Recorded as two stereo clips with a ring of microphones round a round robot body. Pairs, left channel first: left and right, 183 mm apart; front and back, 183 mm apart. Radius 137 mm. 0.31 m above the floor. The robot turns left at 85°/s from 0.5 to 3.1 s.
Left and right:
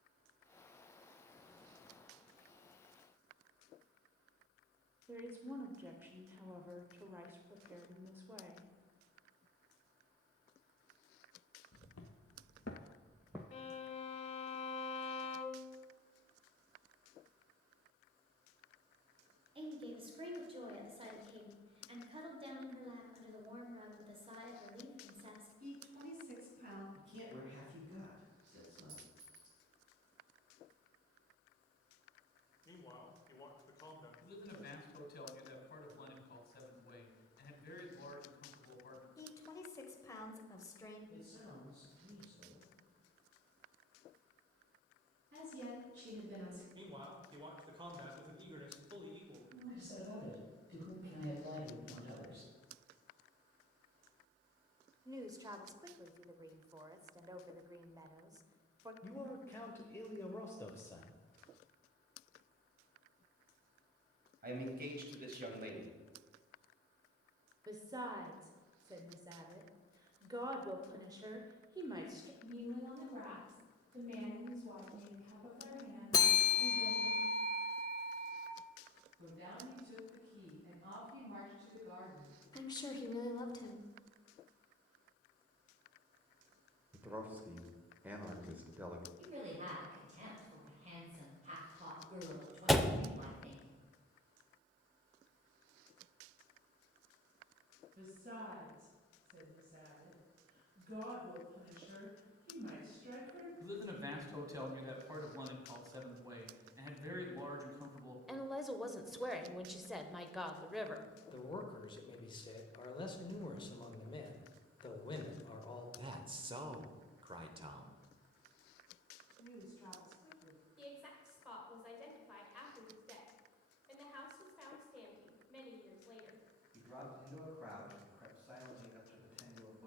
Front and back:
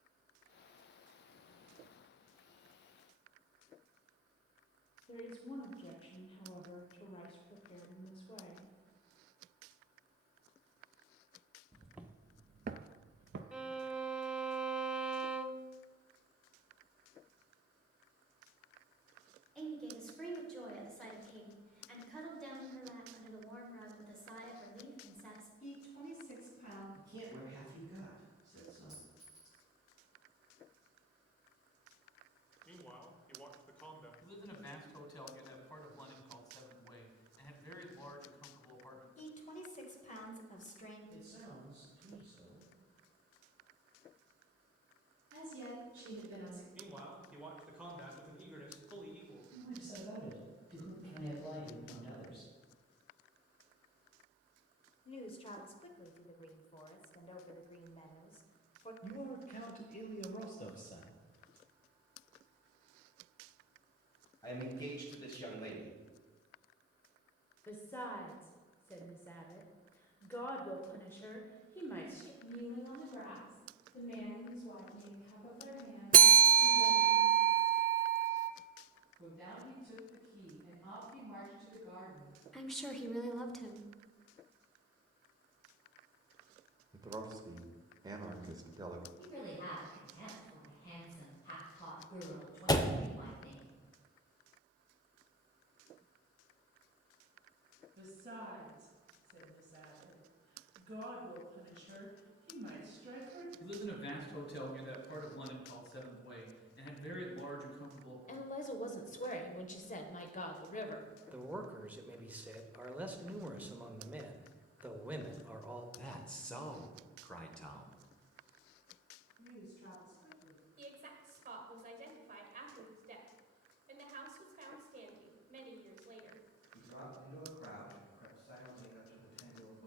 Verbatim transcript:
There is one objection, however, to rice prepared in this way. Amy gave a scream of joy at the sight of Katie and cuddled down in her lap under the warm rug with a sigh of relief and satisfaction. Eat twenty-six pounds. I can't wear half you got, said Son. Meanwhile, he walked to the condo. He lived in a vast hotel near that part of London called Seventh Way and had very large and comfortable apartments. Eat twenty-six pounds of strength. It sounds to me so. As yet, she had been on sick. Meanwhile, he watched the combat with an eagerness fully equal. What is that about it? To whom can I have likened on others? News travels quickly through the green forest and over the green meadows. For you are Count Ilya Rostov's son. I am engaged to this young lady. Besides, said Miss Abbott, God will punish her. He might sit kneeling on the grass. The man whose wife made a cup of their hand, so down he took the key, and off he marched to the garden. I'm sure he really loved him. Petrovsky, anarchist delegate. You really have contempt for a handsome, half-taught girl of twenty like me. Besides, said Miss Abbott, God will punish her. He might strike her. He lived in a vast hotel near that part of London called Seventh Way and had very large and comfortable. And Eliza wasn't swearing when she said, "My God, the river." The workers, it may be said, are less numerous among the men. The women are all. That's so, cried Tom. The news travels quickly. The exact spot was identified after his death, and the house was found standing many years later. He dropped into a crouch and crept silently up to the ten-year-old boy.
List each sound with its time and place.
5.1 s a woman speaking: 20° right, 0.9 m
11.7 s footsteps: 90° left, 0.9 m; by 13.4 s 170° right, 0.6 m
13.5 s a violin: 95° left, 0.5 m
19.6 s a woman speaking: 85° right, 1.4 m
25.6 s a woman speaking: 55° right, 4 m
26.9 s a man speaking: 105° right, 3 m
28.9 s a clink: 90° right, 4 m
32.6 s a man speaking: 70° left, 1.3 m
34.2 s a man speaking: 70° left, 2.5 m
39.2 s a woman speaking: 25° left, 1.6 m
41.1 s a man speaking: 110° right, 2.5 m
45.3 s a woman speaking: 130° right, 4 m
46.7 s a man speaking: 100° right, 1.4 m
49.5 s a man speaking: 90° right, 3 m
55.0 s a woman speaking: 30° right, 1.0 m
59.0 s a man speaking: 20° left, 1.1 m
64.4 s a man speaking: 70° right, 1.9 m
67.7 s a woman speaking: 60° right, 1.0 m
72.4 s a woman speaking: 50° right, 2.5 m
76.1 s a bell: 155° left, 0.6 m
79.2 s a woman speaking: 90° right, 2.5 m
82.5 s a woman speaking: 85° left, 0.8 m
86.9 s a man speaking: 155° right, 0.9 m
89.2 s a woman speaking: 65° right, 2.0 m
92.7 s a door slam: straight ahead, 0.6 m
98.0 s a woman speaking: 130° right, 1.8 m
103.6 s a man speaking: 20° right, 2 m
108.3 s a woman speaking: straight ahead, 1.1 m
111.3 s a man speaking: 105° left, 1.0 m
116.0 s a man speaking: 80° right, 0.9 m
119.4 s a woman speaking: 10° left, 2.5 m
120.8 s a woman speaking: 175° right, 1.9 m
126.7 s a man speaking: 10° right, 3 m